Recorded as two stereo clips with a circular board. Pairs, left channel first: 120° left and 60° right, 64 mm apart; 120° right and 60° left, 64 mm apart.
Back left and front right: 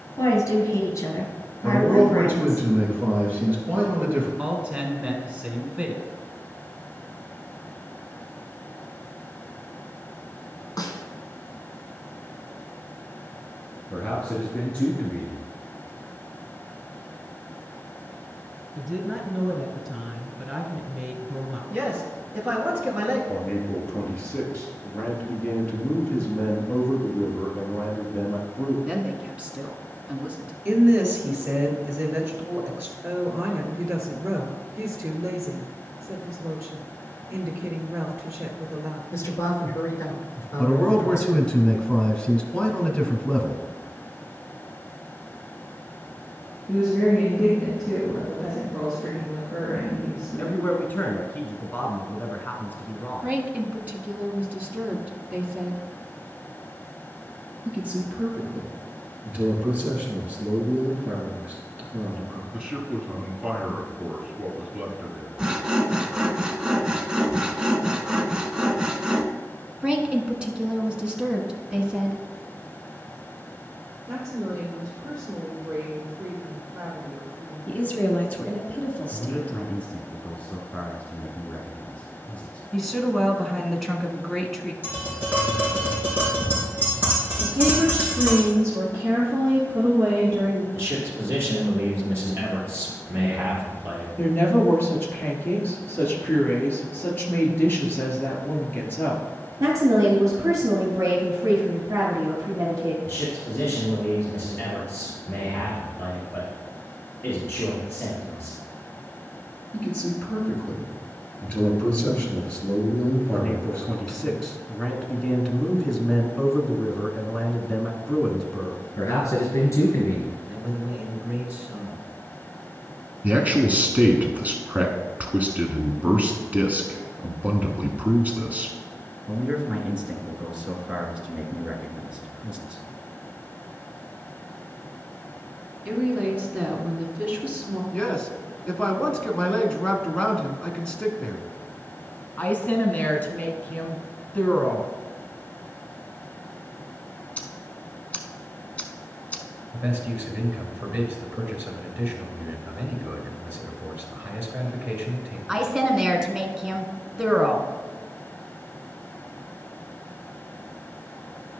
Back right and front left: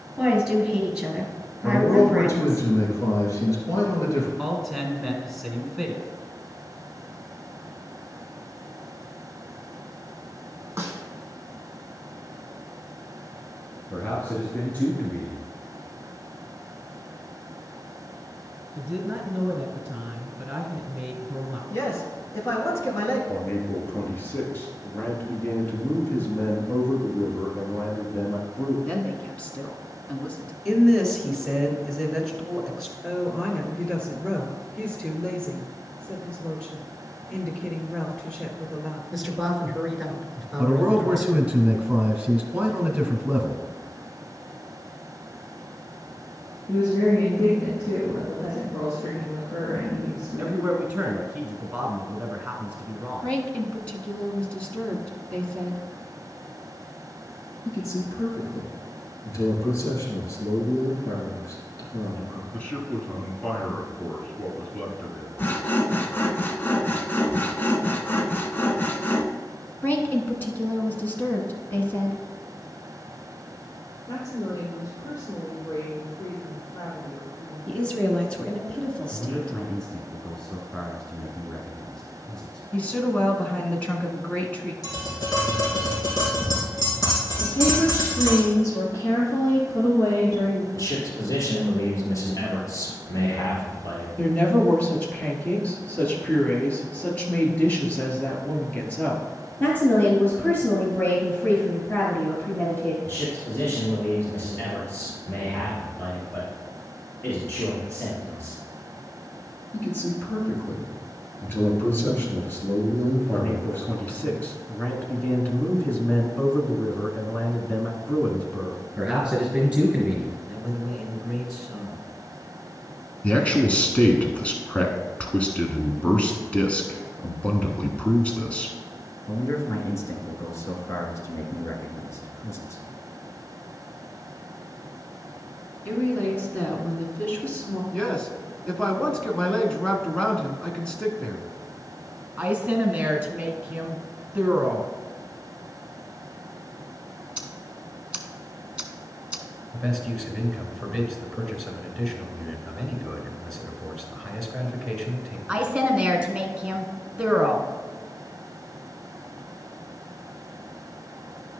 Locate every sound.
0.2 s a woman speaking: 135° left, 2.5 m
1.6 s a man speaking: 115° right, 2.5 m
4.4 s a man speaking: 30° right, 1.7 m
10.8 s a snare drum: 115° left, 1.3 m
13.9 s a man speaking: 175° right, 1.9 m
18.8 s a woman speaking: 10° left, 1.2 m
21.7 s a man speaking: 110° right, 2.5 m
23.3 s a man speaking: 175° right, 2.5 m
28.9 s a woman speaking: 95° right, 1.2 m
30.6 s a woman speaking: 35° right, 1.9 m
33.0 s a woman speaking: 50° right, 2 m
39.1 s a man speaking: 150° left, 1.7 m
40.6 s a man speaking: 75° left, 1.4 m
46.7 s a woman speaking: 160° right, 3.5 m
50.4 s a man speaking: 100° left, 1.2 m
53.2 s a woman speaking: 75° right, 1.2 m
57.6 s a man speaking: 120° right, 3 m
62.5 s a man speaking: 120° right, 1.8 m
65.4 s sawing: 125° right, 0.8 m
69.8 s a woman speaking: 120° right, 1.2 m
74.1 s a woman speaking: 105° right, 3 m
77.7 s a woman speaking: 175° left, 1.6 m
79.1 s a man speaking: 170° left, 1.3 m
82.7 s a woman speaking: 150° right, 1.3 m
84.8 s tapping: 125° right, 4 m
87.4 s a woman speaking: 105° right, 3 m
90.7 s a man speaking: 105° right, 3.5 m
94.2 s a woman speaking: 175° left, 2.5 m
99.6 s a woman speaking: 65° right, 2.5 m
103.0 s a man speaking: straight behind, 3 m
109.7 s a man speaking: 175° right, 3 m
113.3 s a man speaking: 155° right, 1.7 m
119.0 s a man speaking: 130° left, 2.5 m
120.5 s a man speaking: 35° right, 2 m
123.2 s a man speaking: 80° right, 1.1 m
129.3 s a man speaking: 135° right, 1.7 m
135.8 s a woman speaking: 90° right, 1.8 m
137.9 s a man speaking: straight behind, 1.3 m
142.4 s a woman speaking: 90° left, 1.3 m
147.4 s ticking: 100° left, 1.0 m
149.7 s a man speaking: 35° right, 1.8 m
155.5 s a woman speaking: 5° left, 1.1 m